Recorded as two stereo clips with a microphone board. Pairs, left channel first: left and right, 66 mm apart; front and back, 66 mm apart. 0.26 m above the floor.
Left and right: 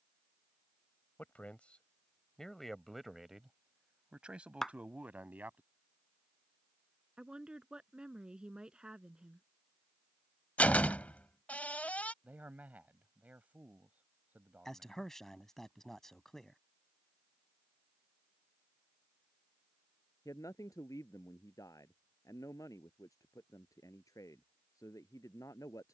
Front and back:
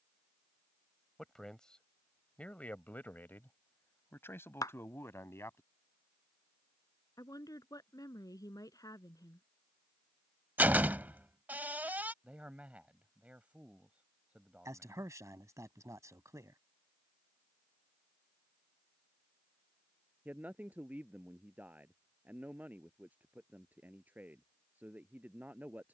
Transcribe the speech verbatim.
Footprints, nearly obliterated, were traceable to a wood on the opposite. I wondered what memory he might have in him. They are mad. They are fools, said the dog. As to her shyness, that was not so clear. He had nothing to leave them when he died, and no money with which to put them to any trade, so that he did not know what to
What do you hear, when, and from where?
1.2 s a man speaking: 75° left; by 5.6 s 35° right
4.6 s a clap: 5° left
7.2 s a woman speaking: 15° right
10.6 s a door slam: 140° left
12.2 s a man speaking: 130° right
14.7 s a man speaking: 170° left
20.2 s a man speaking: 115° left